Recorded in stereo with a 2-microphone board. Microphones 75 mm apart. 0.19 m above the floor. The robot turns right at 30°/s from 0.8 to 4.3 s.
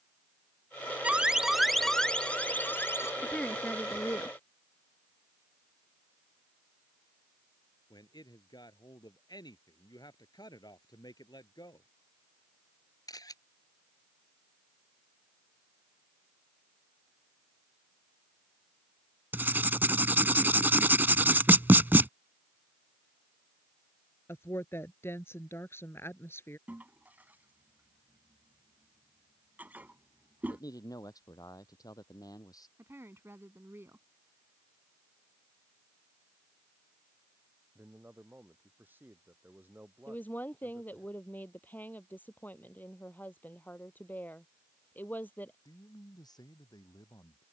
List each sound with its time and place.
1.0 s an alarm: 20° right; by 3.1 s 40° left
3.2 s a woman speaking: 10° left; by 4.4 s 40° left
7.9 s a man speaking: 65° left (ahead or behind)
13.1 s a camera shutter: 60° left (ahead or behind)
19.3 s writing: 30° right (ahead or behind)
24.3 s a woman speaking: 35° left (ahead or behind)
26.7 s a toilet flushing: 25° right (ahead or behind)
30.5 s a man speaking: 55° left (ahead or behind)
32.8 s a woman speaking: 35° right (ahead or behind)
37.8 s a man speaking: 25° right (ahead or behind)
40.1 s a woman speaking: 25° left (ahead or behind)
45.6 s a man speaking: 60° left (ahead or behind)